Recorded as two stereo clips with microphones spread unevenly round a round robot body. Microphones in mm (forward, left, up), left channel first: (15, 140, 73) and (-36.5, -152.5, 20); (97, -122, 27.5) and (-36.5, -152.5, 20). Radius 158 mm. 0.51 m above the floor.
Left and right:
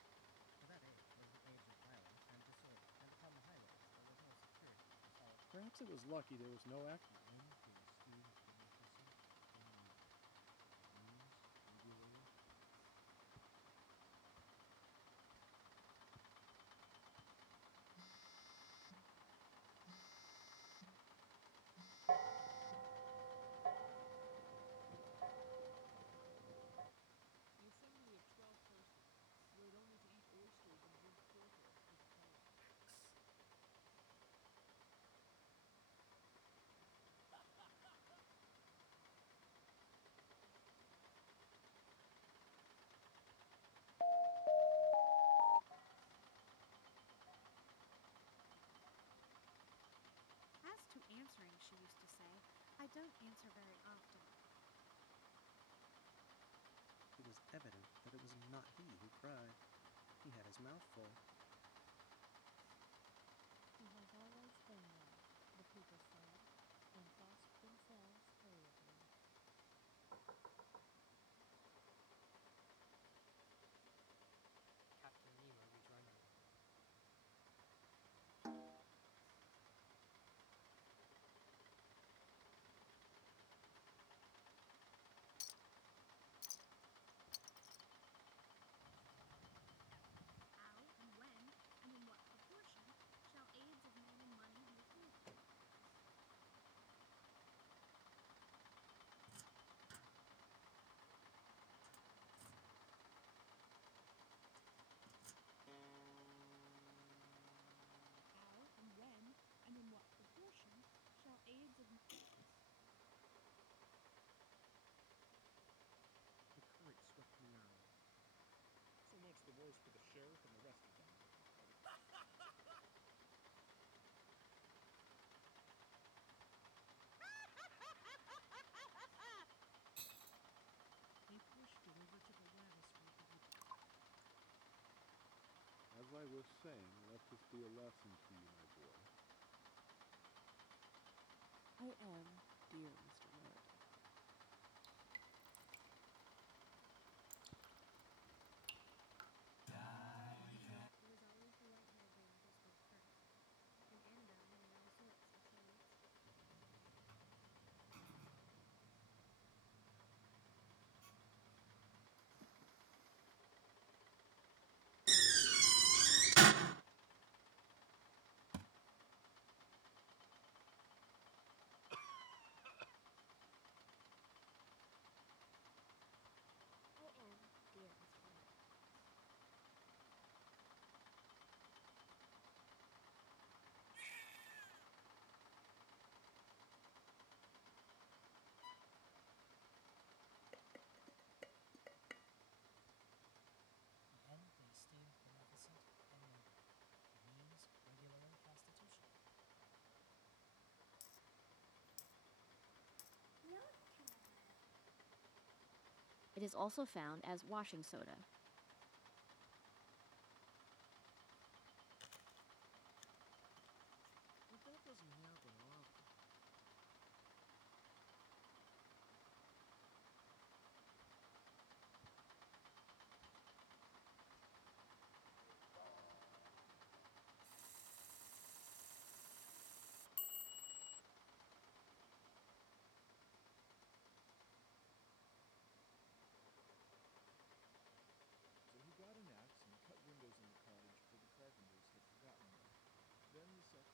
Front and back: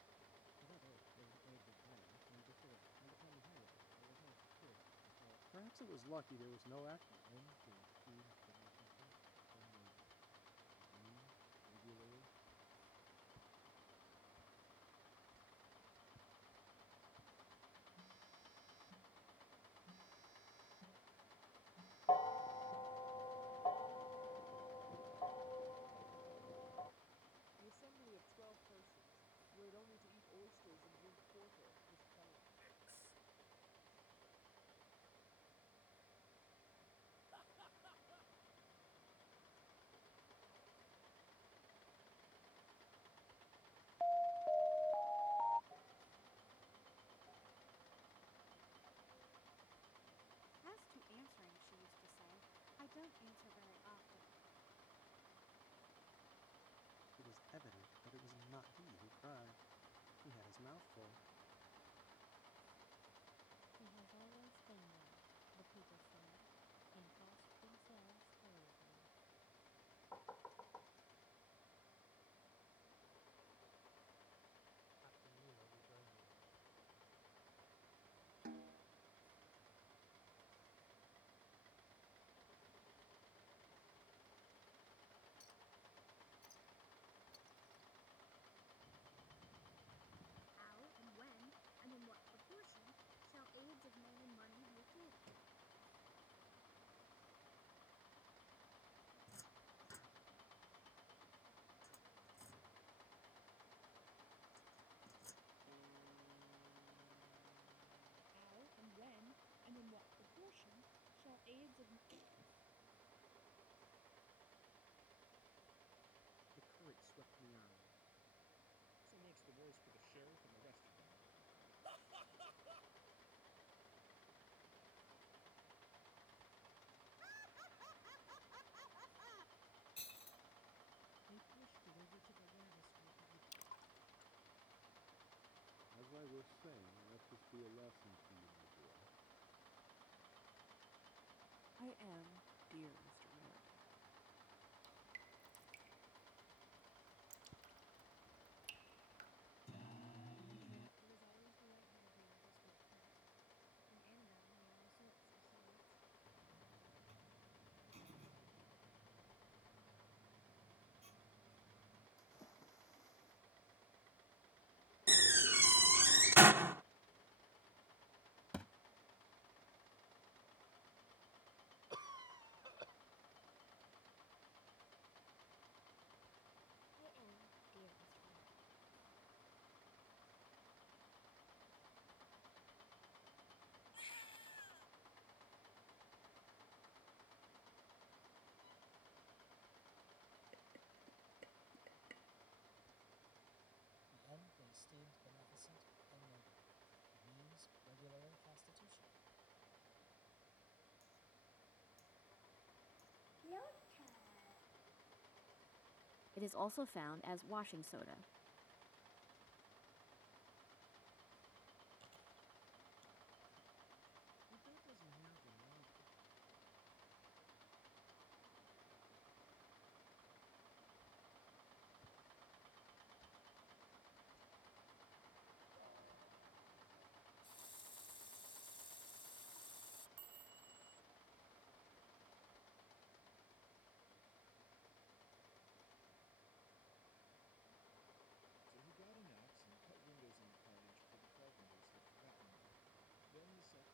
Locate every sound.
0.6 s a man speaking: 80° left; by 5.4 s 70° left
5.5 s a man speaking: 35° left
7.1 s a man speaking: 110° left
12.5 s a whoosh: 165° left
17.9 s a phone buzzing: 150° left
22.1 s a bell: 45° right
27.6 s a woman speaking: 55° right
32.6 s whispering: 95° right
37.3 s laughter: 90° right
44.0 s an alarm: 95° left
45.7 s a bell: 105° left
50.6 s a woman speaking: 75° left
57.2 s a man speaking: 50° left
63.8 s a woman speaking: 25° right
70.1 s knocking: 60° right
75.0 s a man speaking: 75° left
78.5 s a snare drum: straight behind
85.4 s a clink: 95° left
88.8 s a bird: 65° left
90.6 s a woman speaking: 55° right
95.3 s a microwave: 170° left
99.3 s a cupboard door: 55° right
105.7 s a guitar: 170° left
108.3 s a woman speaking: 140° right
112.1 s a gunshot: 125° left
116.5 s a man speaking: 50° right
119.1 s a man speaking: 165° right
121.8 s laughter: 135° right
127.2 s laughter: 175° right
130.0 s breaking glass: 30° right
131.3 s a woman speaking: 35° left
133.5 s a splash: 15° right
135.9 s a man speaking: 170° right
141.8 s a woman speaking: 120° right
144.8 s dripping: 170° right
149.7 s singing: 70° left
151.0 s a woman speaking: 25° left
156.2 s a buzzer: 130° right
162.2 s a splash: 55° right
165.1 s a door slam: 100° right
168.5 s a thud: 70° right
171.9 s a cough: 115° right
177.0 s a woman speaking: 15° right
183.9 s a baby crying: 35° right
188.6 s a violin: 80° left
190.5 s dishes clattering: 170° left
194.1 s a man speaking: 110° right
201.0 s a dropped coin: 110° left
203.4 s a child speaking: 70° right
206.4 s a woman speaking: 45° right
212.0 s chewing: 130° left
214.5 s a man speaking: 150° left
221.0 s a whoosh: 10° left
225.4 s singing: 140° left
227.2 s a running tap: 40° right
230.2 s a chime: 120° left
238.7 s a man speaking: 5° right